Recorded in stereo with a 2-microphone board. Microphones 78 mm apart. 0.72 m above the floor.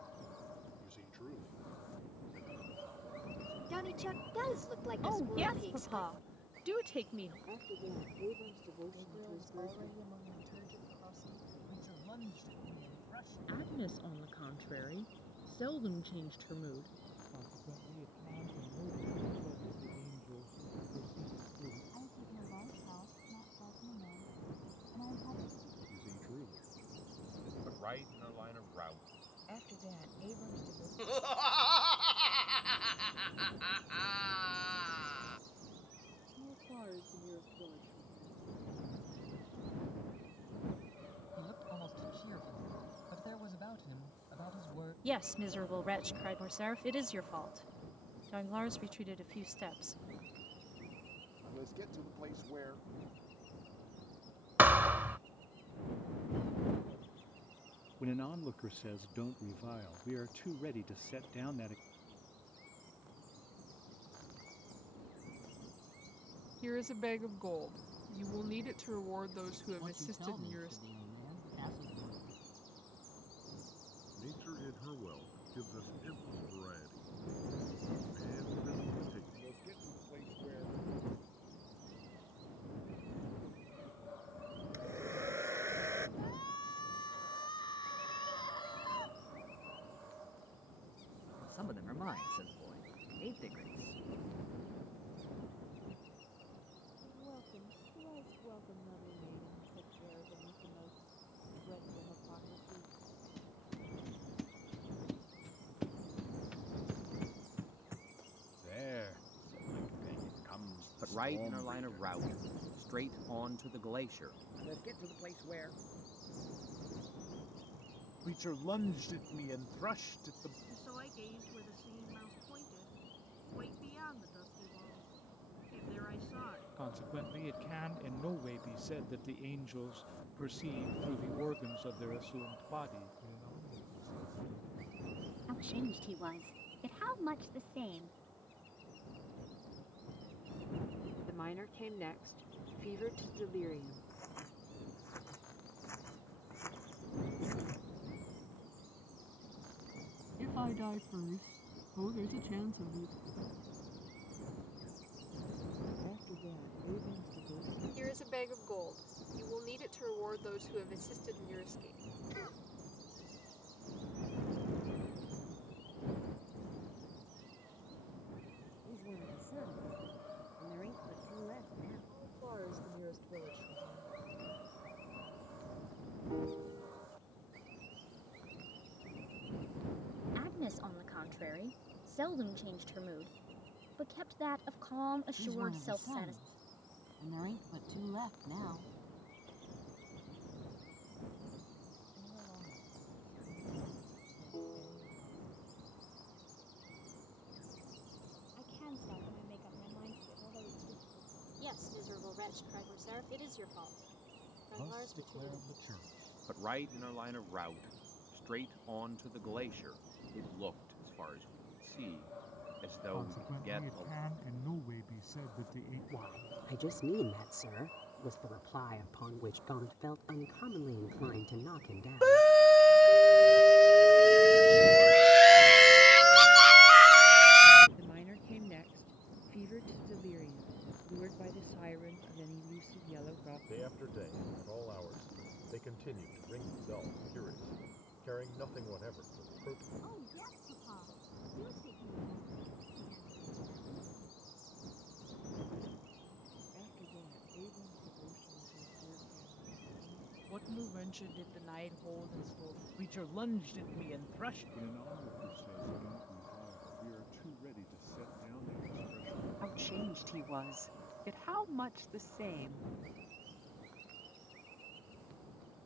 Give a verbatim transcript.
Donnie Chuck does look like a oh, squirrel yes, pigskin. Papa. Do take me. After that, Abram's devotion to his birthday. Agnes, on the contrary, seldom changed her mood. Consequently, it caused a noble trouble to the angel to cease asleep. I keep in a large house, not far from the mill, and I'm happy. You see, true. But right in our line of route. After that, Abram's devotion. How far is the nearest village from here? He looked almost cheerful, but there was about him, about his work. Yes, miserable wretch, cried Morcerf, it is your fault. Danglars retreated a few steps. Let's get to the place where... When an onlooker says, don't revile, we are too ready to set down that... Here is a bag of gold. You will need it to reward those who have assisted in your... Nature in her wealth gives us endless variety. And let's get to the place where... Some of them are mine, said the boy. Ain't they, Grace? Welcome, thrice welcome, lovely maiden, said Cherubin with the most dreadful hypocrisy. There, said my companion, comes the But right in our line of route, straight on to the glacier. Let's get to the place where... Creature lunged at me and thrust at the... So I gazed where the Singing Mouse pointed, quite beyond the dusty walls, and there I saw it. Consequently, it can in no way be said that the angels perceive through the organs of their assumed body. How changed he was, yet how much the same. The miner came next, fevered to delirium. If I die first, oh, there's a chance of it. After that, Abram's devotion. Here is a bag of gold. You will need it to reward those who have assisted in your escape. He's one of the sons, and there ain't but two left now. How far is the nearest village from here? Agnes, on the contrary, seldom changed her mood, but kept that of calm, assured self-satisfaction. And there ain't but two left now. I can start when I make up my mind to it, although it's difficult. Yes, miserable wretch, cried Morcerf, it is your fault. Danglars retreated the church. But right in our line of route, straight on to the glacier, it looked, as far as we could see, as though we could get... it can in no way be said that the eight... Why, I just mean that, sir, was the reply upon which Gaunt felt uncommonly inclined to knock him down. The miner came next, fevered to delirium, lured by the siren of an elusive yellow rock. Day after day, at all hours, they continued to ring themselves furiously, caring nothing whatever for the protein. Oh, yes, Papa. Do take me again. After that, Abram's devotion to his bird family. What new venture did the night hold in store? The creature lunged at me and thrust. When an onlooker says, don't revile, we are too ready to set down that expression. How changed he was, yet how much the same.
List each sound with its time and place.
0.8 s a man speaking: 15° left (ahead or behind); by 3.6 s 50° right (ahead or behind)
3.7 s a woman speaking: 5° right (ahead or behind)
5.0 s a woman speaking: 15° right (ahead or behind)
7.5 s a woman speaking: 55° right (ahead or behind)
8.9 s a woman speaking: 55° right (ahead or behind)
11.7 s a man speaking: 60° left (ahead or behind)
13.5 s a woman speaking: 75° left (ahead or behind)
17.3 s a man speaking: 15° right (ahead or behind)
21.9 s a woman speaking: 80° left
25.9 s a man speaking: 15° right (ahead or behind)
27.6 s a man speaking: 30° right (ahead or behind)
29.5 s a woman speaking: centre (ahead or behind)
31.0 s laughter: 5° left (ahead or behind)
36.4 s a woman speaking: 45° right (ahead or behind)
41.4 s a man speaking: 75° left (ahead or behind)
45.0 s a woman speaking: 10° right (ahead or behind)
51.4 s a man speaking: 60° right (ahead or behind)
54.6 s a thud: 25° right (ahead or behind)
58.0 s a man speaking: 20° left (ahead or behind)
66.6 s a woman speaking: 10° right (ahead or behind)
69.8 s a man speaking: 75° right (ahead or behind)
74.2 s a man speaking: 25° left (ahead or behind)
79.3 s a man speaking: 30° right (ahead or behind)
84.7 s a hair dryer: 35° right (ahead or behind)
86.2 s a shout: 85° left
91.4 s a man speaking: 25° left (ahead or behind)
97.0 s a woman speaking: 35° left (ahead or behind)
103.4 s footsteps: 5° left (ahead or behind); by 108.1 s 40° right (ahead or behind)
108.6 s a man speaking: 30° left (ahead or behind)
111.0 s a man speaking: 45° right (ahead or behind)
114.6 s a man speaking: 20° left (ahead or behind)
118.2 s a man speaking: 50° left (ahead or behind)
120.7 s a woman speaking: 10° left (ahead or behind)
126.8 s a man speaking: 5° right (ahead or behind)
133.2 s a man speaking: 50° right (ahead or behind)
135.5 s a woman speaking: 20° right (ahead or behind)
141.3 s a woman speaking: 25° left (ahead or behind)
144.1 s scissors: 35° left (ahead or behind)
150.4 s a woman speaking: 25° right (ahead or behind)
156.0 s a woman speaking: 50° left (ahead or behind)
157.9 s a woman speaking: 10° left (ahead or behind)
162.3 s a cough: 60° left (ahead or behind)
168.9 s a woman speaking: 25° left (ahead or behind)
172.1 s a woman speaking: 70° right (ahead or behind)
176.3 s a piano: 70° right (ahead or behind)
180.3 s a woman speaking: 50° right (ahead or behind)
185.4 s a woman speaking: 80° right
192.1 s a woman speaking: 20° left (ahead or behind)
194.5 s a piano: 65° left (ahead or behind)
198.6 s a woman speaking: 20° left (ahead or behind)
201.6 s a woman speaking: 70° right (ahead or behind)
204.7 s a man speaking: 75° right (ahead or behind)
206.5 s a man speaking: 30° right (ahead or behind)
213.1 s a man speaking: 40° left (ahead or behind)
216.1 s a woman speaking: 55° left (ahead or behind)
222.2 s a scream: centre (ahead or behind)
228.0 s a woman speaking: 15° left (ahead or behind)
233.7 s a man speaking: 15° left (ahead or behind)
240.0 s a woman speaking: 40° left (ahead or behind)
246.7 s a woman speaking: 30° left (ahead or behind)
250.5 s a woman speaking: centre (ahead or behind)
253.0 s a man speaking: 15° left (ahead or behind)
254.7 s a man speaking: 30° left (ahead or behind)
259.6 s a woman speaking: 35° right (ahead or behind)